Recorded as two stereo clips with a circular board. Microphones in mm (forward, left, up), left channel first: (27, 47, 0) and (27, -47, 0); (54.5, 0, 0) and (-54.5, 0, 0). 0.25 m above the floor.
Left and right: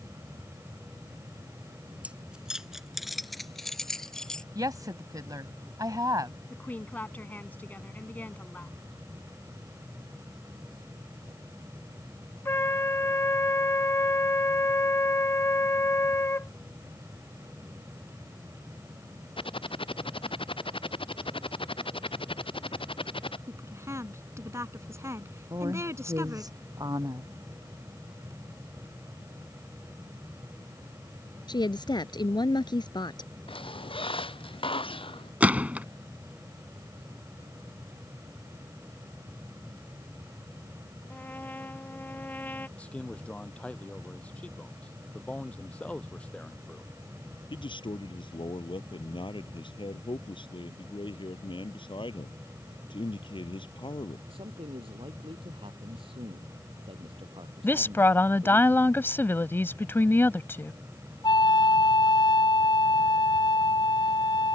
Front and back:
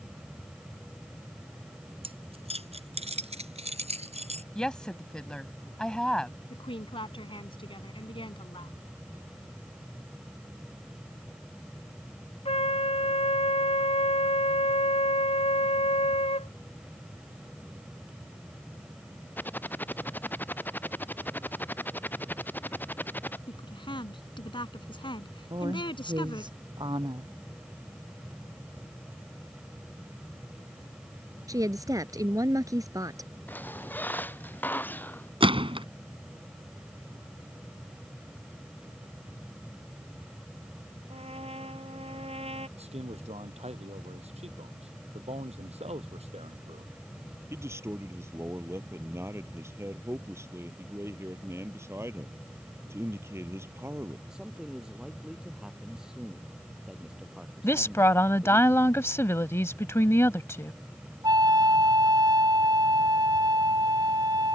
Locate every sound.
2.0 s keys jangling: 165° right; by 4.5 s 170° left
4.5 s a woman speaking: 80° right
6.5 s a woman speaking: 20° left
12.4 s a flute: 25° left
19.4 s typing on a keyboard: 75° left
23.5 s a woman speaking: 35° right
25.5 s a woman speaking: 135° right
31.5 s a woman speaking: 125° left
33.5 s a squeak: 75° left
35.4 s a gunshot: 160° right
41.1 s a trumpet: 160° left
42.8 s a man speaking: 165° left
47.5 s a man speaking: 115° left
54.3 s a man speaking: 95° right
57.6 s a woman speaking: 45° left
61.2 s a flute: 130° left